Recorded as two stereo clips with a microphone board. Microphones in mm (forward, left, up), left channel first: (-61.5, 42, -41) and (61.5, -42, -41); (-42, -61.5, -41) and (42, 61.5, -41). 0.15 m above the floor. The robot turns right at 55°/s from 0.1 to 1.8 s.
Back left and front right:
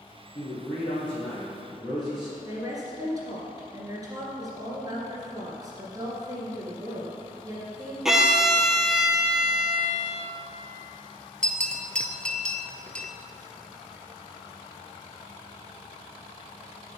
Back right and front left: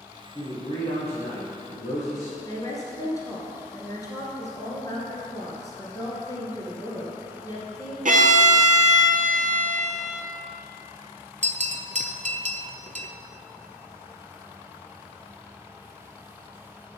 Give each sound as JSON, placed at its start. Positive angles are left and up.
{"t": 0.3, "sound": "a man speaking", "azimuth_deg": 160, "distance_m": 2.5}
{"t": 2.5, "sound": "a woman speaking", "azimuth_deg": -80, "distance_m": 1.8}
{"t": 8.1, "sound": "a violin", "azimuth_deg": 55, "distance_m": 0.8}
{"t": 11.4, "sound": "a bell", "azimuth_deg": 65, "distance_m": 0.6}